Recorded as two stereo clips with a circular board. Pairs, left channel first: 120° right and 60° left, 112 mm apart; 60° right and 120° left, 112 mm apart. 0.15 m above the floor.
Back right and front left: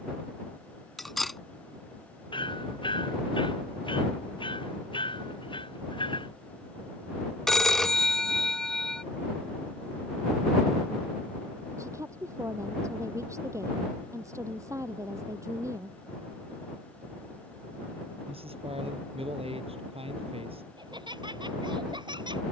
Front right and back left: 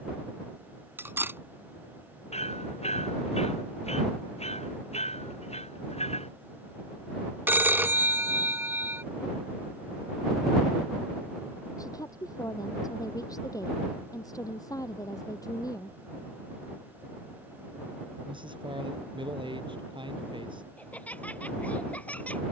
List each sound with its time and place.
1.0 s cutlery clinking: 155° left
2.3 s hammering: 80° right
7.5 s a phone ringing: 160° left
11.8 s a woman speaking: 5° right
18.3 s a man speaking: 80° left
20.8 s laughter: 15° left